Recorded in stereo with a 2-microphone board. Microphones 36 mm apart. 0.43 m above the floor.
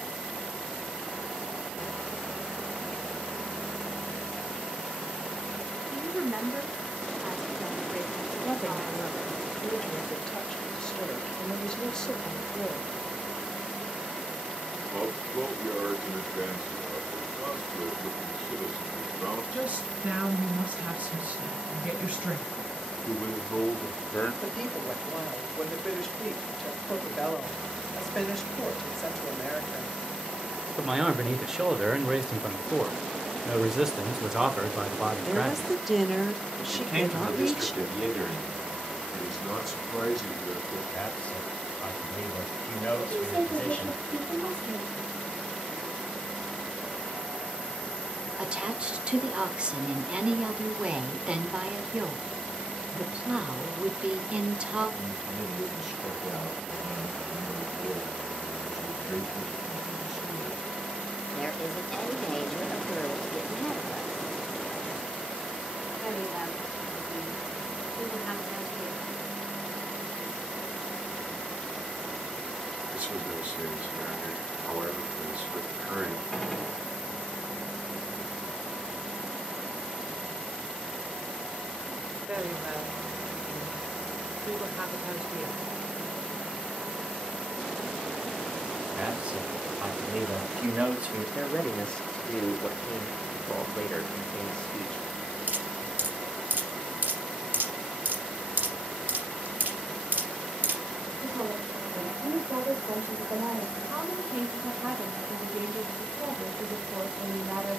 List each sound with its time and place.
5.9 s a woman speaking: 20° right (ahead or behind), 1.1 m
8.4 s a woman speaking: 20° left (ahead or behind), 1.5 m
14.8 s a man speaking: 25° right (ahead or behind), 4.5 m
19.5 s a woman speaking: 40° right (ahead or behind), 5.5 m
23.1 s a man speaking: 50° left (ahead or behind), 1.2 m
24.4 s a woman speaking: 10° left (ahead or behind), 1.7 m
30.8 s a man speaking: 15° right (ahead or behind), 1.0 m
35.2 s a woman speaking: 5° right (ahead or behind), 0.8 m
36.7 s a man speaking: 10° right (ahead or behind), 2.5 m
39.1 s a man speaking: 5° left (ahead or behind), 4 m
40.9 s a man speaking: 35° left (ahead or behind), 1.6 m
42.9 s a woman speaking: 25° right (ahead or behind), 3.5 m
48.4 s a woman speaking: 30° right (ahead or behind), 1.1 m
55.0 s a man speaking: 5° right (ahead or behind), 4 m
61.3 s a woman speaking: 15° left (ahead or behind), 0.8 m
66.0 s a woman speaking: 5° right (ahead or behind), 3.5 m
72.9 s a man speaking: 35° right (ahead or behind), 4.5 m
76.3 s a gunshot: 10° left (ahead or behind), 1.4 m
82.3 s a woman speaking: 30° right (ahead or behind), 1.1 m
88.9 s a man speaking: 35° right (ahead or behind), 1.8 m
91.3 s a man speaking: 30° left (ahead or behind), 1.0 m
95.5 s dripping: 50° right (ahead or behind), 2.5 m
101.2 s a woman speaking: 70° right (ahead or behind), 1.9 m
103.9 s a woman speaking: 40° right (ahead or behind), 1.6 m